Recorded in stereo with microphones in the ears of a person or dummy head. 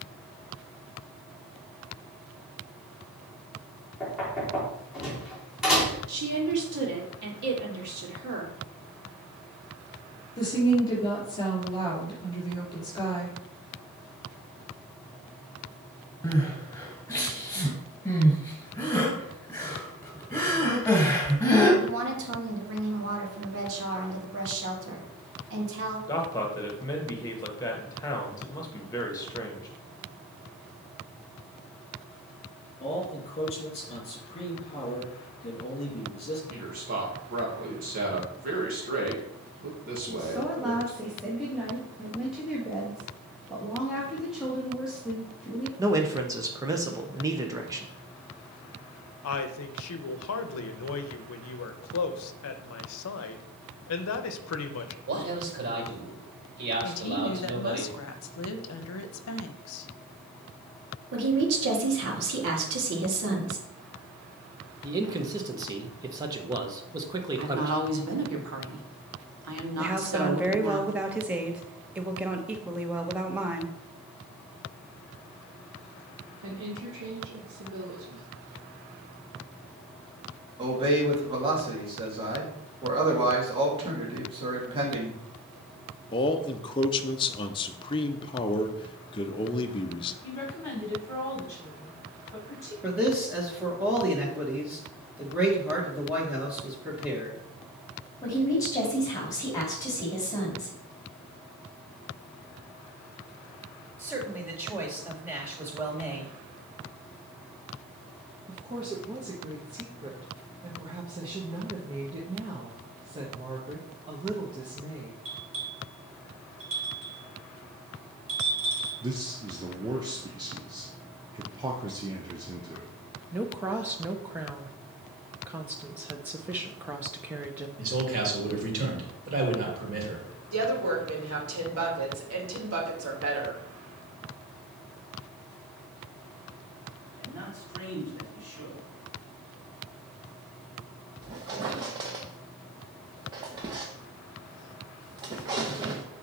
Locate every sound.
4.0 s knocking: 5° right (ahead or behind), 3.5 m
6.1 s a woman speaking: 55° right (ahead or behind), 2.5 m
10.4 s a woman speaking: 25° left (ahead or behind), 3.5 m
16.2 s crying: 10° left (ahead or behind), 2.5 m
21.8 s a woman speaking: 70° right (ahead or behind), 2 m
26.1 s a man speaking: 20° left (ahead or behind), 1.4 m
32.8 s a man speaking: 30° left (ahead or behind), 2.5 m
36.5 s a man speaking: 45° right (ahead or behind), 2 m
40.1 s a woman speaking: centre (ahead or behind), 1.6 m
45.8 s a man speaking: 15° right (ahead or behind), 0.9 m
49.2 s a woman speaking: 75° left (ahead or behind), 0.8 m
55.1 s a man speaking: 65° right (ahead or behind), 3 m
56.8 s a woman speaking: 80° left, 0.9 m
61.1 s a woman speaking: 70° right (ahead or behind), 2 m
64.8 s a man speaking: 25° right (ahead or behind), 1.0 m
67.3 s a woman speaking: 75° right (ahead or behind), 1.6 m
69.8 s a woman speaking: 10° right (ahead or behind), 1.0 m
76.4 s a woman speaking: 65° right (ahead or behind), 1.4 m
80.6 s a man speaking: 25° right (ahead or behind), 2 m
86.1 s a man speaking: 25° left (ahead or behind), 0.7 m
90.2 s a woman speaking: 15° left (ahead or behind), 3.5 m
92.8 s a man speaking: 10° right (ahead or behind), 1.4 m
98.2 s a woman speaking: 20° left (ahead or behind), 3 m
104.0 s a man speaking: 15° right (ahead or behind), 2.0 m
108.5 s a woman speaking: 30° right (ahead or behind), 1.1 m
115.2 s a bell: 40° right (ahead or behind), 2.5 m
119.0 s a man speaking: 20° right (ahead or behind), 0.7 m
123.3 s a woman speaking: 15° right (ahead or behind), 0.7 m
127.8 s a man speaking: 45° right (ahead or behind), 2.5 m
130.5 s a woman speaking: 80° right, 2.5 m
137.2 s a man speaking: 15° right (ahead or behind), 4 m
141.2 s a squeak: 20° right (ahead or behind), 0.6 m